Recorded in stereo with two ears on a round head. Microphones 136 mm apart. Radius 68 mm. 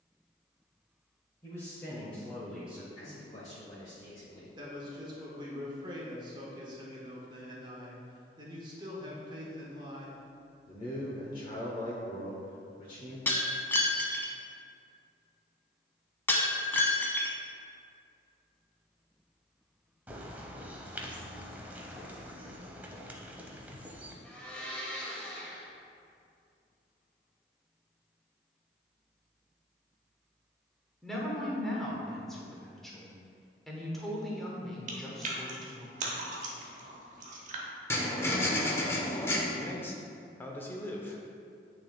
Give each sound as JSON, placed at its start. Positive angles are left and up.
{"t": 1.4, "sound": "a man speaking", "side_deg": 20, "distance_m": 1.4}
{"t": 3.0, "sound": "a man speaking", "side_deg": 30, "distance_m": 1.6}
{"t": 4.6, "sound": "a man speaking", "side_deg": -30, "distance_m": 1.1}
{"t": 10.7, "sound": "a man speaking", "side_deg": 35, "distance_m": 1.0}
{"t": 13.3, "sound": "breaking glass", "side_deg": 15, "distance_m": 0.6}
{"t": 20.1, "sound": "a bird", "side_deg": -10, "distance_m": 0.6}
{"t": 24.2, "sound": "a blender", "side_deg": 5, "distance_m": 1.0}
{"t": 31.0, "sound": "a woman speaking", "side_deg": 0, "distance_m": 1.1}
{"t": 34.9, "sound": "chewing", "side_deg": -50, "distance_m": 1.0}
{"t": 37.9, "sound": "writing", "side_deg": 15, "distance_m": 0.8}
{"t": 39.5, "sound": "a man speaking", "side_deg": 15, "distance_m": 0.8}